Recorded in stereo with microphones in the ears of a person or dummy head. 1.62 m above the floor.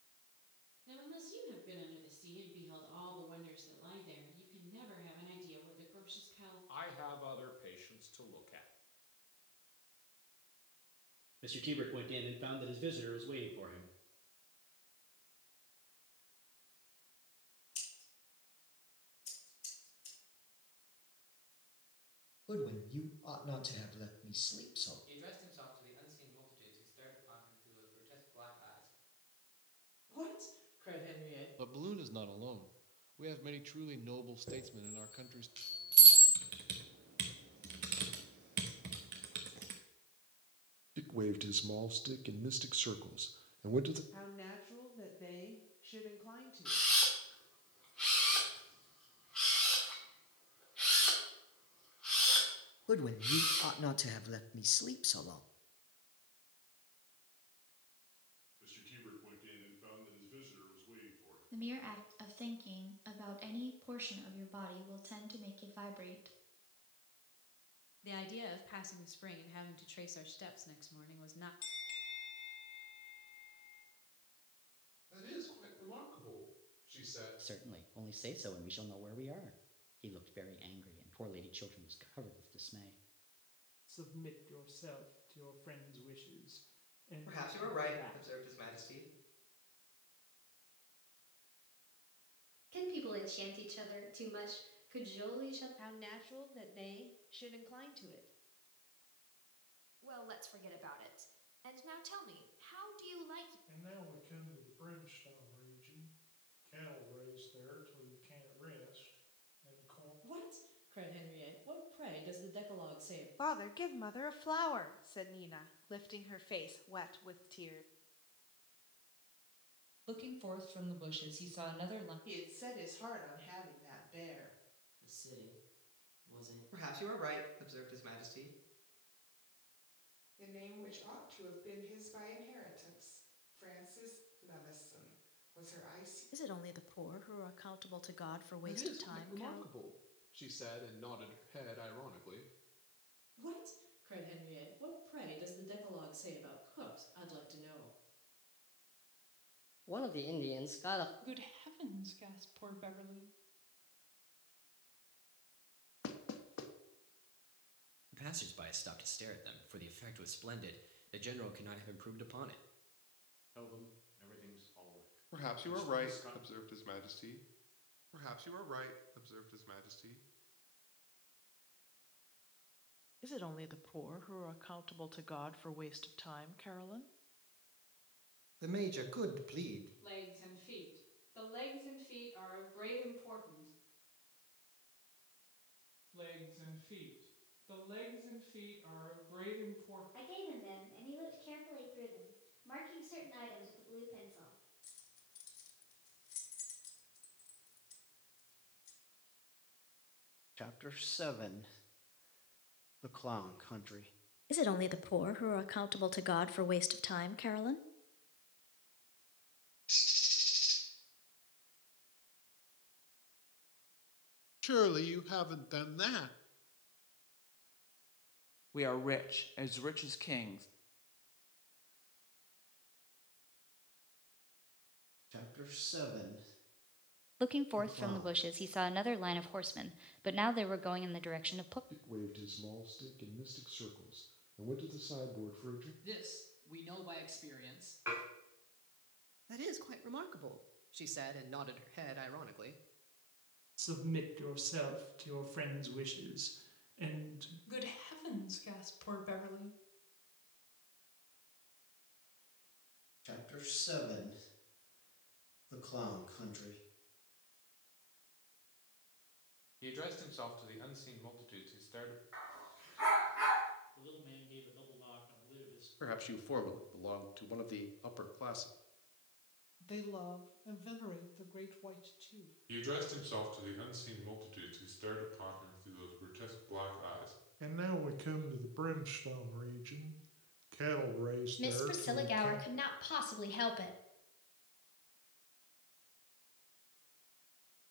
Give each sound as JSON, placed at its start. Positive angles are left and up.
{"t": 0.9, "sound": "a woman speaking", "side_deg": -55, "distance_m": 2.5}
{"t": 6.7, "sound": "a man speaking", "side_deg": 65, "distance_m": 1.5}
{"t": 11.4, "sound": "a man speaking", "side_deg": -45, "distance_m": 1.3}
{"t": 17.8, "sound": "scissors", "side_deg": 35, "distance_m": 2.5}
{"t": 22.5, "sound": "a man speaking", "side_deg": 25, "distance_m": 1.8}
{"t": 25.1, "sound": "a man speaking", "side_deg": -45, "distance_m": 4.0}
{"t": 30.1, "sound": "a woman speaking", "side_deg": 10, "distance_m": 5.5}
{"t": 31.6, "sound": "a man speaking", "side_deg": -40, "distance_m": 0.7}
{"t": 34.5, "sound": "a chime", "side_deg": -30, "distance_m": 2.0}
{"t": 36.4, "sound": "typing on a keyboard", "side_deg": -45, "distance_m": 1.2}
{"t": 41.0, "sound": "a man speaking", "side_deg": -45, "distance_m": 0.7}
{"t": 44.1, "sound": "a woman speaking", "side_deg": 10, "distance_m": 1.7}
{"t": 46.6, "sound": "a camera shutter", "side_deg": 5, "distance_m": 2.5}
{"t": 52.9, "sound": "a man speaking", "side_deg": 65, "distance_m": 0.7}
{"t": 58.6, "sound": "a man speaking", "side_deg": -15, "distance_m": 5.0}
{"t": 61.5, "sound": "a woman speaking", "side_deg": -10, "distance_m": 1.8}
{"t": 68.0, "sound": "a woman speaking", "side_deg": 60, "distance_m": 1.2}
{"t": 71.6, "sound": "a bell", "side_deg": 35, "distance_m": 1.5}
{"t": 75.1, "sound": "a man speaking", "side_deg": -10, "distance_m": 6.0}
{"t": 77.4, "sound": "a man speaking", "side_deg": -5, "distance_m": 0.7}
{"t": 83.9, "sound": "a woman speaking", "side_deg": 20, "distance_m": 1.1}
{"t": 87.3, "sound": "a man speaking", "side_deg": 60, "distance_m": 3.0}
{"t": 92.7, "sound": "a woman speaking", "side_deg": -60, "distance_m": 2.5}
{"t": 95.8, "sound": "a woman speaking", "side_deg": 5, "distance_m": 1.7}
{"t": 100.0, "sound": "a woman speaking", "side_deg": -75, "distance_m": 1.7}
{"t": 103.7, "sound": "a man speaking", "side_deg": 0, "distance_m": 6.0}
{"t": 110.2, "sound": "a woman speaking", "side_deg": -35, "distance_m": 2.0}
{"t": 113.4, "sound": "a woman speaking", "side_deg": 25, "distance_m": 0.7}
{"t": 120.1, "sound": "a woman speaking", "side_deg": -30, "distance_m": 2.0}
{"t": 122.2, "sound": "a woman speaking", "side_deg": -10, "distance_m": 3.0}
{"t": 125.0, "sound": "a man speaking", "side_deg": -75, "distance_m": 2.5}
{"t": 126.7, "sound": "a man speaking", "side_deg": -90, "distance_m": 2.5}
{"t": 130.4, "sound": "a woman speaking", "side_deg": 0, "distance_m": 4.5}
{"t": 136.3, "sound": "a woman speaking", "side_deg": 65, "distance_m": 0.7}
{"t": 138.7, "sound": "a man speaking", "side_deg": 0, "distance_m": 1.2}
{"t": 143.4, "sound": "a woman speaking", "side_deg": -85, "distance_m": 3.0}
{"t": 149.9, "sound": "a man speaking", "side_deg": 15, "distance_m": 0.7}
{"t": 151.2, "sound": "a woman speaking", "side_deg": -35, "distance_m": 1.2}
{"t": 156.0, "sound": "knocking", "side_deg": 70, "distance_m": 1.1}
{"t": 158.1, "sound": "a man speaking", "side_deg": -50, "distance_m": 0.9}
{"t": 163.6, "sound": "a man speaking", "side_deg": 5, "distance_m": 2.0}
{"t": 165.3, "sound": "a man speaking", "side_deg": 45, "distance_m": 1.2}
{"t": 168.1, "sound": "a man speaking", "side_deg": -80, "distance_m": 1.1}
{"t": 173.2, "sound": "a woman speaking", "side_deg": 5, "distance_m": 0.5}
{"t": 178.6, "sound": "a man speaking", "side_deg": -55, "distance_m": 1.1}
{"t": 180.0, "sound": "a woman speaking", "side_deg": 10, "distance_m": 5.5}
{"t": 186.1, "sound": "a woman speaking", "side_deg": -25, "distance_m": 2.5}
{"t": 190.1, "sound": "a woman speaking", "side_deg": 10, "distance_m": 3.5}
{"t": 194.8, "sound": "keys jangling", "side_deg": 65, "distance_m": 1.8}
{"t": 200.6, "sound": "a man speaking", "side_deg": 5, "distance_m": 0.6}
{"t": 204.5, "sound": "a woman speaking", "side_deg": 45, "distance_m": 0.5}
{"t": 209.9, "sound": "a bird", "side_deg": 5, "distance_m": 4.0}
{"t": 214.6, "sound": "a man speaking", "side_deg": 75, "distance_m": 0.5}
{"t": 218.7, "sound": "a woman speaking", "side_deg": 20, "distance_m": 0.7}
{"t": 225.3, "sound": "a man speaking", "side_deg": -80, "distance_m": 1.1}
{"t": 227.4, "sound": "a woman speaking", "side_deg": -5, "distance_m": 0.6}
{"t": 231.9, "sound": "a man speaking", "side_deg": -10, "distance_m": 0.9}
{"t": 236.0, "sound": "a man speaking", "side_deg": -15, "distance_m": 2.5}
{"t": 238.1, "sound": "dishes clattering", "side_deg": -15, "distance_m": 5.5}
{"t": 239.5, "sound": "a man speaking", "side_deg": -60, "distance_m": 0.8}
{"t": 243.8, "sound": "a woman speaking", "side_deg": -80, "distance_m": 2.0}
{"t": 247.7, "sound": "a woman speaking", "side_deg": 90, "distance_m": 1.7}
{"t": 253.2, "sound": "a man speaking", "side_deg": 65, "distance_m": 2.5}
{"t": 259.8, "sound": "a man speaking", "side_deg": 15, "distance_m": 2.0}
{"t": 262.3, "sound": "a dog barking", "side_deg": -10, "distance_m": 5.5}
{"t": 263.9, "sound": "a man speaking", "side_deg": 50, "distance_m": 3.0}
{"t": 266.0, "sound": "a man speaking", "side_deg": 80, "distance_m": 1.2}
{"t": 269.8, "sound": "a woman speaking", "side_deg": 30, "distance_m": 1.3}
{"t": 272.7, "sound": "a man speaking", "side_deg": -55, "distance_m": 3.5}
{"t": 277.6, "sound": "a man speaking", "side_deg": -70, "distance_m": 1.0}
{"t": 281.6, "sound": "a woman speaking", "side_deg": 55, "distance_m": 1.6}